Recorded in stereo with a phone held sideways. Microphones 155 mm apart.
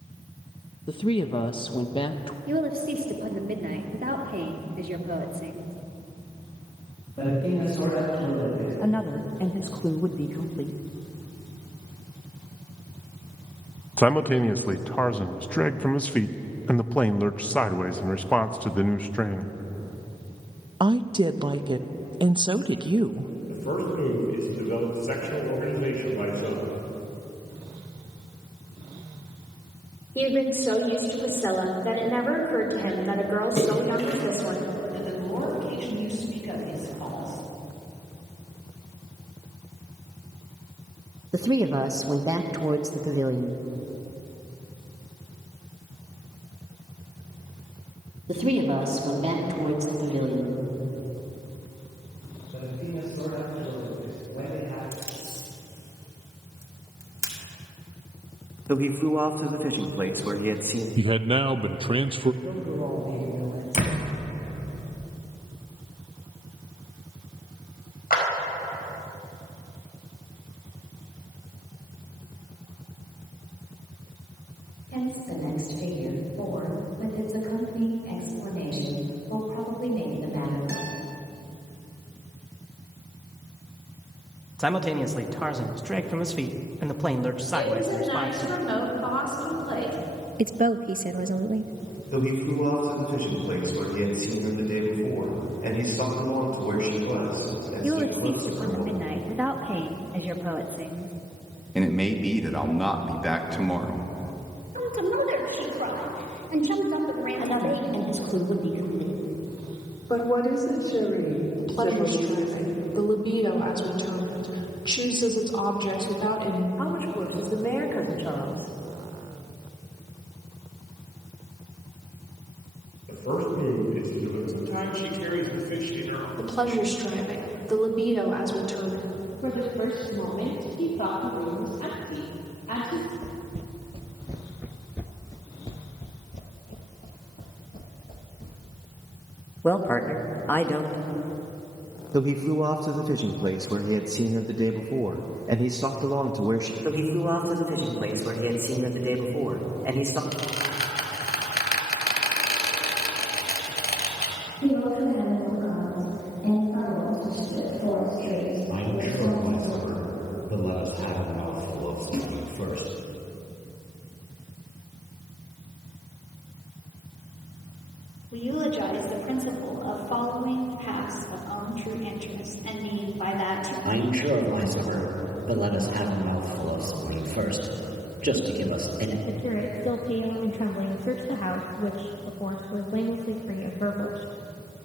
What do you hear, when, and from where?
0.9 s a woman speaking: 35° left (ahead or behind), 0.6 m
2.5 s a woman speaking: 70° right (ahead or behind), 1.8 m
7.2 s a man speaking: 35° left (ahead or behind), 6 m
8.8 s a woman speaking: 15° left (ahead or behind), 0.6 m
14.0 s a man speaking: 10° left (ahead or behind), 0.6 m
20.8 s a woman speaking: 30° right (ahead or behind), 0.5 m
23.5 s a man speaking: 65° left (ahead or behind), 4 m
30.1 s a woman speaking: 15° left (ahead or behind), 2.5 m
33.6 s a splash: 45° left (ahead or behind), 4.5 m
34.9 s a woman speaking: 50° left (ahead or behind), 5.5 m
41.3 s a woman speaking: 20° right (ahead or behind), 0.7 m
48.3 s a woman speaking: 45° right (ahead or behind), 2 m
52.5 s a man speaking: 75° left (ahead or behind), 4 m
54.9 s tape being pulled: 20° right (ahead or behind), 2 m
58.7 s a man speaking: 15° right (ahead or behind), 1.2 m
61.0 s a man speaking: 35° right (ahead or behind), 0.5 m
62.4 s a man speaking: 40° right (ahead or behind), 1.7 m
63.7 s a door slam: 60° left (ahead or behind), 3.5 m
68.1 s a clap: 75° left (ahead or behind), 5 m
74.9 s a woman speaking: 75° left (ahead or behind), 5 m
80.7 s a guitar: 80° left, 5.5 m
84.6 s a man speaking: 5° right (ahead or behind), 1.1 m
87.5 s a woman speaking: 30° left (ahead or behind), 4 m
90.4 s a woman speaking: 60° right (ahead or behind), 0.6 m
92.1 s a man speaking: 60° left (ahead or behind), 4.5 m
97.8 s a woman speaking: 10° right (ahead or behind), 1.4 m
101.8 s a man speaking: 5° left (ahead or behind), 1.3 m
104.8 s a woman speaking: 55° right (ahead or behind), 2.5 m
107.4 s a woman speaking: 45° left (ahead or behind), 3 m
110.1 s a woman speaking: 25° left (ahead or behind), 3 m
111.6 s a woman speaking: 30° left (ahead or behind), 2 m
116.8 s a woman speaking: 15° left (ahead or behind), 2 m
123.1 s a man speaking: 70° left (ahead or behind), 4.5 m
124.5 s a man speaking: 75° left (ahead or behind), 3.5 m
126.4 s a woman speaking: centre (ahead or behind), 3 m
129.4 s a woman speaking: 60° left (ahead or behind), 2.0 m
133.2 s footsteps: 55° right (ahead or behind), 1.5 m; by 138.6 s 75° left (ahead or behind), 3 m
139.6 s a woman speaking: 15° left (ahead or behind), 1.2 m
142.1 s a man speaking: 25° right (ahead or behind), 0.7 m
146.8 s a man speaking: 15° right (ahead or behind), 2 m
150.3 s a squeak: 75° left (ahead or behind), 1.5 m
154.6 s a woman speaking: 80° left, 6.5 m
158.7 s a man speaking: 60° left (ahead or behind), 3 m
162.1 s a snare drum: 70° left (ahead or behind), 4 m
168.3 s a woman speaking: 50° left (ahead or behind), 2.5 m
173.8 s a man speaking: 65° right (ahead or behind), 2.5 m
179.3 s a woman speaking: 45° left (ahead or behind), 1.0 m